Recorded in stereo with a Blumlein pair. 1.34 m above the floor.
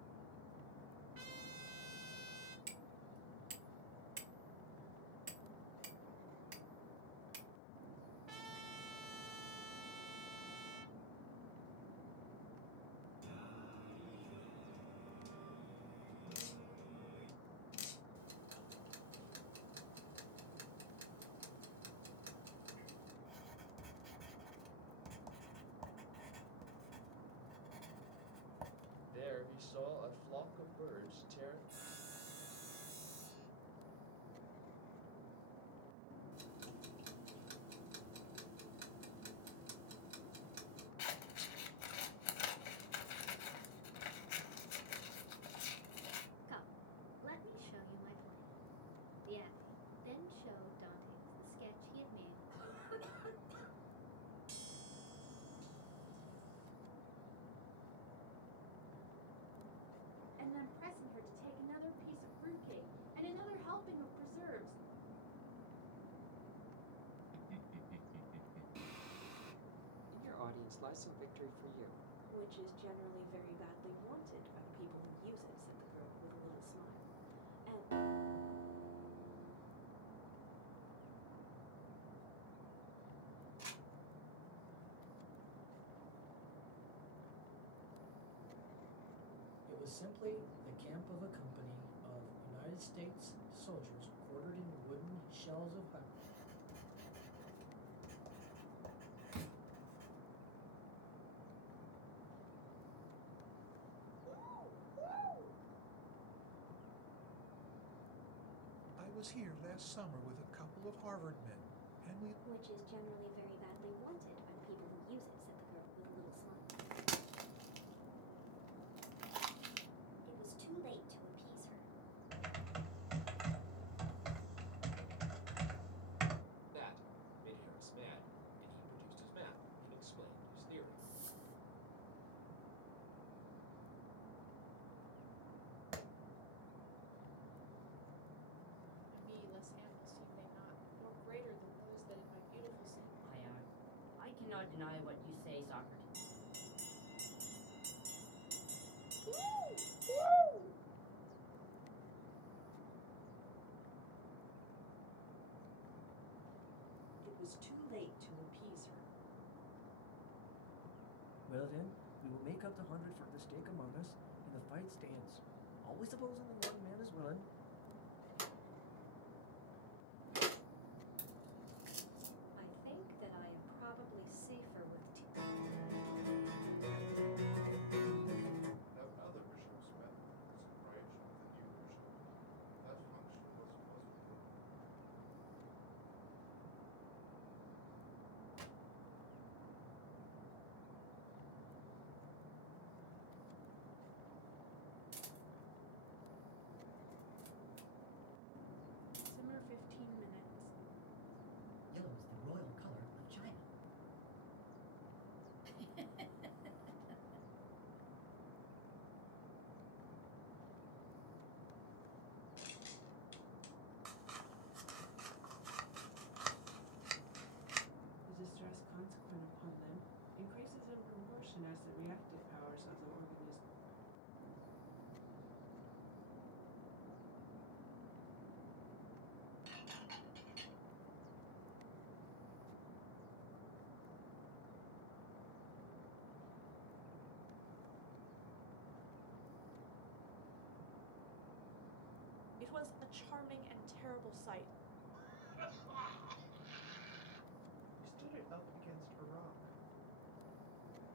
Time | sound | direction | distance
1.1 | a trumpet | 55° right | 1.7 m
2.7 | hammering | 50° right | 1.3 m
8.3 | a trumpet | 30° right | 0.7 m
13.2 | singing | 45° right | 1.2 m
16.3 | dripping | 55° left | 0.5 m
18.1 | ticking | 65° right | 0.8 m
23.2 | writing | 25° right | 0.7 m
29.1 | a man speaking | 50° right | 0.8 m
31.7 | sawing | 50° right | 1.4 m
36.3 | ticking | 55° right | 1.3 m
41.0 | scissors | 50° left | 0.5 m
46.5 | a woman speaking | 65° right | 0.6 m
52.5 | a cough | 65° right | 1.4 m
54.5 | a chime | 55° right | 0.8 m
60.4 | a woman speaking | 60° right | 0.8 m
67.3 | laughter | 35° right | 0.5 m
68.8 | singing | 35° right | 0.9 m
70.1 | a man speaking | 55° right | 0.5 m
72.3 | a woman speaking | 60° right | 0.7 m
77.9 | a guitar | 70° right | 0.7 m
83.6 | crumpling | 70° right | 1.4 m
89.7 | a man speaking | 50° right | 1.4 m
96.1 | writing | 55° right | 1.1 m
99.3 | a door slam | 45° right | 1.2 m
104.3 | a bird | 45° right | 0.9 m
109.0 | a man speaking | 30° right | 0.6 m
112.5 | a woman speaking | 65° right | 0.7 m
116.7 | a bell | 45° right | 0.5 m
120.2 | a woman speaking | 65° right | 1.3 m
122.3 | typing on a keyboard | 30° right | 0.6 m
126.7 | a man speaking | 65° right | 1.0 m
131.0 | a whoosh | 60° right | 1.5 m
135.9 | a clap | 45° right | 1.0 m
139.1 | a woman speaking | 55° right | 0.9 m
143.2 | a man speaking | 70° right | 1.6 m
146.1 | a bell | 60° right | 1.6 m
149.3 | a bird | 10° right | 0.5 m
157.2 | a woman speaking | 60° right | 1.6 m
161.5 | a man speaking | 45° left | 0.5 m
166.6 | a drawer | 60° right | 1.7 m
171.2 | scissors | 60° right | 1.7 m
172.6 | a woman speaking | 65° right | 0.8 m
175.3 | a guitar | 60° right | 1.1 m
178.8 | a man speaking | 70° right | 1.2 m
188.6 | a gunshot | 45° right | 1.1 m
195.1 | a camera shutter | 55° right | 1.1 m
199.3 | a woman speaking | 55° right | 0.6 m
201.9 | a man speaking | 50° right | 1.7 m
205.7 | a giggle | 40° right | 1.0 m
212.6 | crushing | 70° left | 0.7 m
214.1 | scissors | 35° right | 0.6 m
218.3 | a woman speaking | 55° right | 1.3 m
229.7 | dishes clattering | 55° right | 1.5 m
242.6 | a woman speaking | 45° right | 0.6 m
245.1 | a cough | 55° right | 0.9 m
248.0 | a woman speaking | 45° right | 0.8 m